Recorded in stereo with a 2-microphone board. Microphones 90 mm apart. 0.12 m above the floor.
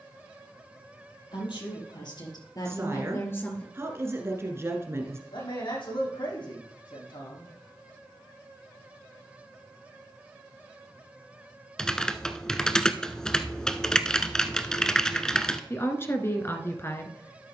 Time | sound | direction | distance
1.3 | a woman speaking | 65° left (ahead or behind) | 4 m
2.6 | a woman speaking | 30° right (ahead or behind) | 1.6 m
5.3 | a man speaking | 65° left (ahead or behind) | 6.5 m
11.8 | typing on a keyboard | 10° left (ahead or behind) | 0.6 m
15.7 | a woman speaking | 30° left (ahead or behind) | 1.2 m